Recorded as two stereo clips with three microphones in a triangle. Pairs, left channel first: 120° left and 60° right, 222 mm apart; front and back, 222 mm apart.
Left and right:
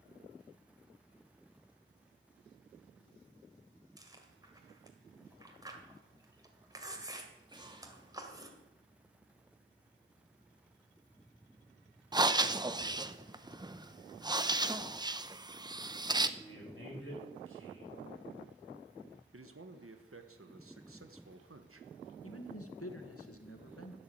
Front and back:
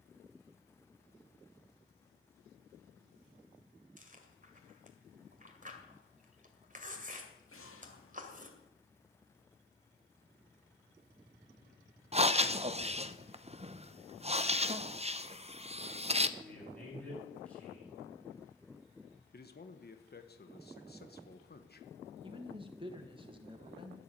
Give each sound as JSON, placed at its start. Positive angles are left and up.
{"t": 4.0, "sound": "chewing", "azimuth_deg": -130, "distance_m": 2.0}
{"t": 7.5, "sound": "an explosion", "azimuth_deg": 10, "distance_m": 2.0}
{"t": 12.1, "sound": "breathing", "azimuth_deg": -125, "distance_m": 0.7}
{"t": 16.4, "sound": "a man speaking", "azimuth_deg": -85, "distance_m": 9.0}
{"t": 19.3, "sound": "a man speaking", "azimuth_deg": -45, "distance_m": 1.3}
{"t": 22.2, "sound": "a man speaking", "azimuth_deg": 115, "distance_m": 1.9}